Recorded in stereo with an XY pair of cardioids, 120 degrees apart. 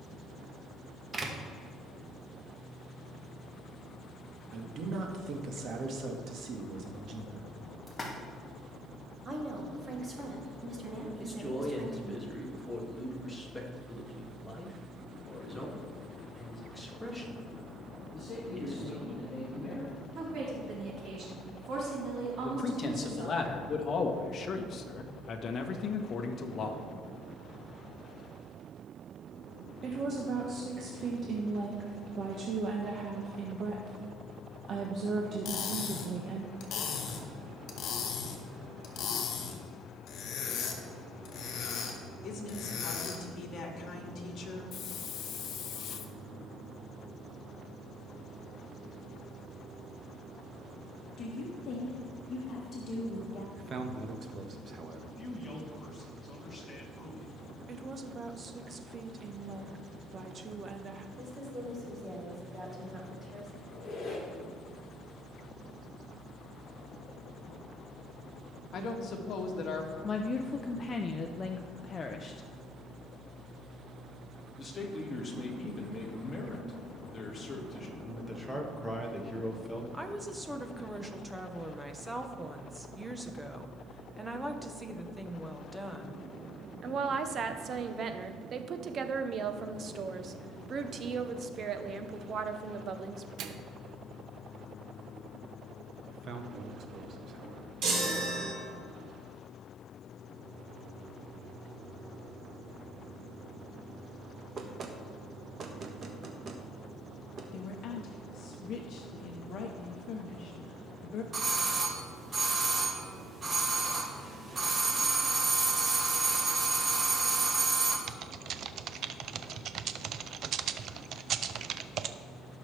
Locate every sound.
1.1 s a door slam: 25° right, 1.6 m
4.5 s a man speaking: 55° right, 1.9 m
7.9 s a splash: 15° left, 2.5 m
9.2 s a woman speaking: 25° right, 3 m
11.2 s a man speaking: straight ahead, 2.5 m
18.1 s a man speaking: 25° left, 2.5 m
20.1 s a woman speaking: 60° right, 4 m
22.4 s a man speaking: 40° left, 1.6 m
24.2 s a man speaking: 40° left, 1.3 m
29.8 s a woman speaking: 45° right, 1.2 m
35.5 s cutlery clinking: 65° left, 1.8 m
42.2 s a woman speaking: 55° left, 2.5 m
44.7 s a hiss: 65° left, 1.0 m
51.2 s a woman speaking: 50° left, 1.6 m
53.5 s a man speaking: 45° right, 1.5 m
55.2 s a man speaking: 10° left, 3 m
57.7 s a woman speaking: 35° right, 1.0 m
61.2 s a woman speaking: 20° right, 3.5 m
63.6 s a squeak: 40° left, 3 m
68.7 s a woman speaking: 55° left, 1.6 m
70.0 s a woman speaking: 25° left, 0.6 m
74.6 s a man speaking: 20° left, 2.5 m
78.0 s a man speaking: straight ahead, 1.8 m
79.9 s a woman speaking: 10° right, 1.2 m
86.8 s a woman speaking: 45° right, 1.0 m
93.4 s a microwave: 70° right, 0.8 m
96.1 s a man speaking: 50° right, 1.3 m
97.8 s a chime: 65° right, 4.5 m
104.6 s knocking: 45° right, 1.3 m
107.5 s a woman speaking: 55° left, 1.0 m
111.3 s a doorbell: 30° right, 1.5 m
118.1 s typing on a keyboard: 60° right, 0.5 m